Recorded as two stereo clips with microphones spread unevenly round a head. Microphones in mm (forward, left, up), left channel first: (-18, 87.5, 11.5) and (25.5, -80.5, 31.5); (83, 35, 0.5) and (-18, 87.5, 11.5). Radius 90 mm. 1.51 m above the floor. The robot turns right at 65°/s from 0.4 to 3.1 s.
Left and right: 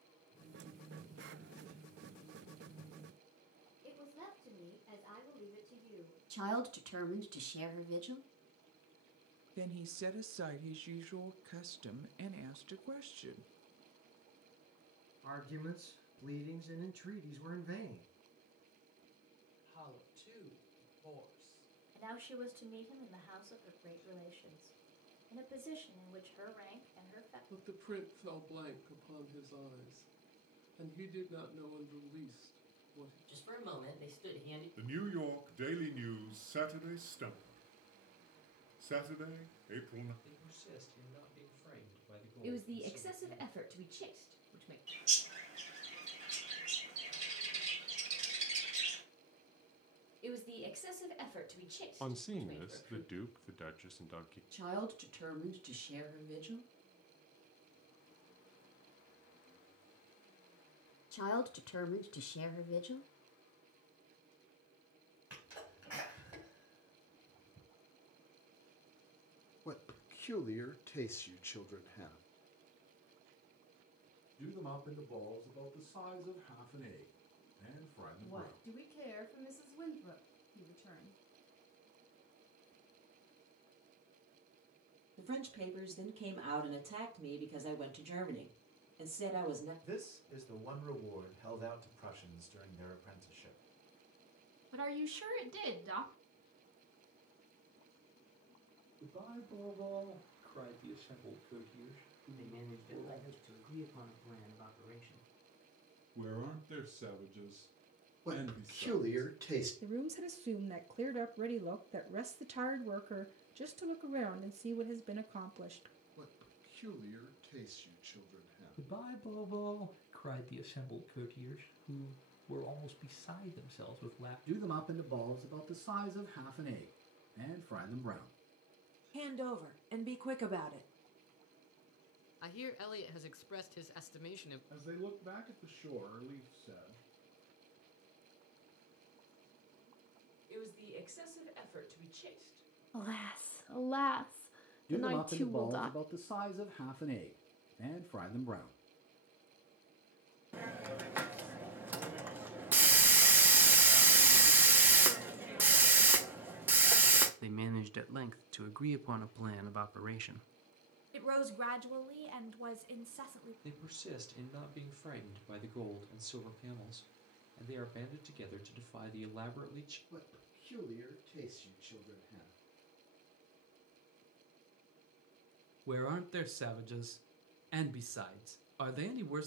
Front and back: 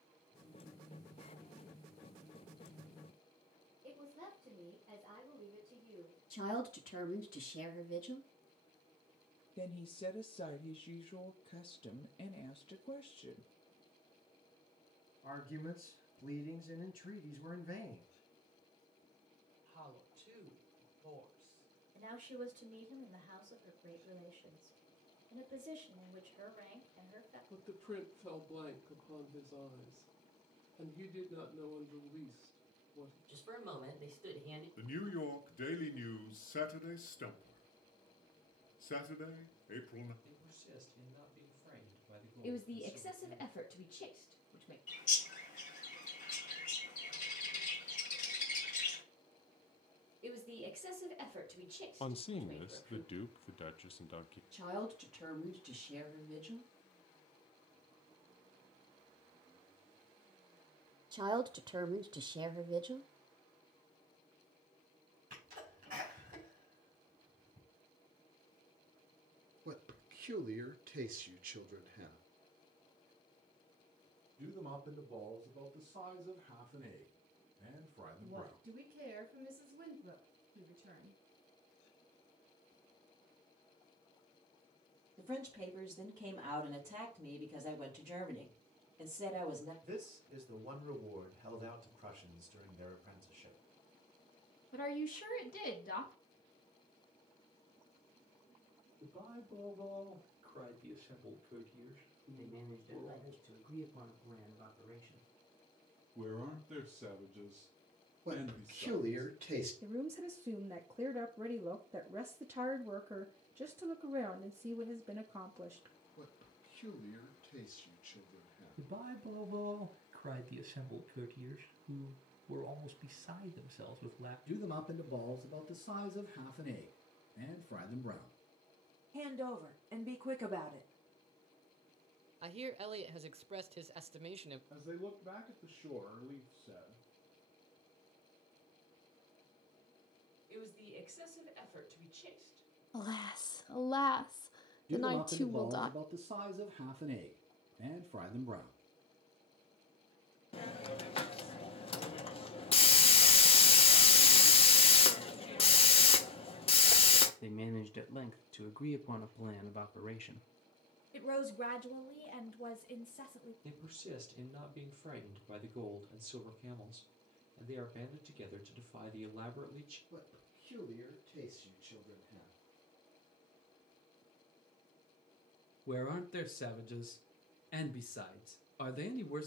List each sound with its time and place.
3.8 s a woman speaking: 150° right, 2.5 m
6.3 s a woman speaking: 75° right, 1.6 m
9.6 s a woman speaking: 85° right, 0.7 m
15.2 s a man speaking: 35° right, 2.5 m
19.6 s a woman speaking: 145° right, 4.5 m
21.9 s a woman speaking: 155° right, 1.8 m
27.5 s a woman speaking: 110° right, 1.8 m
33.3 s a man speaking: 135° right, 3.5 m
34.8 s a man speaking: 30° right, 1.3 m
40.2 s a man speaking: 160° right, 2.5 m
42.4 s a woman speaking: 35° right, 1.1 m
44.9 s a bird: 30° right, 1.9 m
50.2 s a woman speaking: 145° right, 3 m
52.0 s a man speaking: 15° left, 0.6 m
54.5 s a woman speaking: 120° right, 2 m
61.1 s a woman speaking: 95° left, 0.5 m
65.3 s a sneeze: 155° right, 5.5 m
69.7 s a man speaking: 175° right, 0.8 m
74.4 s a man speaking: 155° right, 5.5 m
78.2 s a woman speaking: straight behind, 1.5 m
85.2 s a woman speaking: 135° right, 2.5 m
89.8 s a man speaking: 150° right, 3 m
94.7 s a woman speaking: 55° right, 1.6 m
99.0 s a man speaking: 140° right, 3.5 m
102.4 s a man speaking: 160° right, 5.5 m
106.2 s a man speaking: 125° right, 1.2 m
108.2 s a man speaking: 150° right, 3 m
109.8 s a woman speaking: 130° right, 0.9 m
116.2 s a man speaking: 50° right, 1.5 m
118.8 s a man speaking: 165° left, 1.0 m
124.5 s a man speaking: 60° right, 1.3 m
129.1 s a woman speaking: 135° right, 1.1 m
132.4 s a man speaking: 110° left, 0.5 m
134.7 s a man speaking: 125° right, 1.1 m
140.5 s a woman speaking: 150° right, 4.5 m
142.9 s a woman speaking: 20° left, 0.5 m
144.9 s a man speaking: 170° right, 0.6 m
150.5 s a hiss: 5° left, 0.6 m
157.4 s a man speaking: 80° right, 0.6 m
161.1 s a woman speaking: 70° right, 1.0 m
163.6 s a man speaking: 145° right, 1.5 m
170.1 s a man speaking: 160° right, 3.5 m
175.9 s a man speaking: 55° right, 1.0 m